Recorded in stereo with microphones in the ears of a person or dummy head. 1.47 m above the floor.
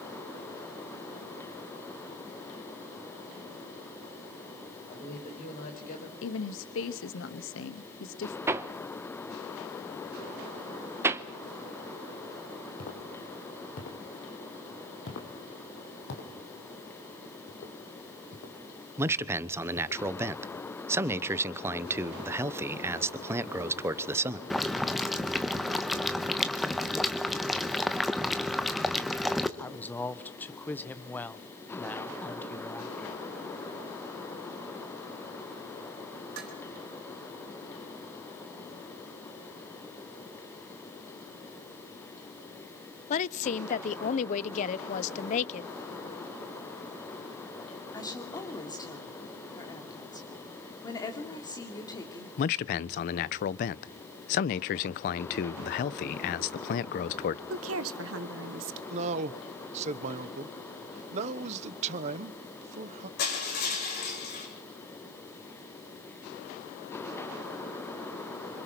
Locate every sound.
4.9 s a man speaking: 40° left (ahead or behind), 7 m; by 6.1 s 55° left (ahead or behind), 5.5 m
6.2 s a woman speaking: 70° left (ahead or behind), 0.9 m
8.5 s hammering: 15° right (ahead or behind), 1.0 m
12.8 s footsteps: 45° left (ahead or behind), 3.5 m; by 20.0 s 60° left (ahead or behind), 4.5 m
19.0 s a man speaking: 15° right (ahead or behind), 0.9 m
24.5 s boiling: centre (ahead or behind), 1.0 m
29.6 s a woman speaking: 10° left (ahead or behind), 0.8 m
36.4 s dishes clattering: 50° right (ahead or behind), 5 m
43.1 s a woman speaking: 40° left (ahead or behind), 0.7 m
47.9 s a woman speaking: 25° left (ahead or behind), 3 m
52.4 s a man speaking: 45° left (ahead or behind), 0.5 m
57.5 s a woman speaking: 75° right (ahead or behind), 1.3 m
58.9 s a man speaking: 40° right (ahead or behind), 1.0 m
63.2 s crushing: 55° left (ahead or behind), 8.5 m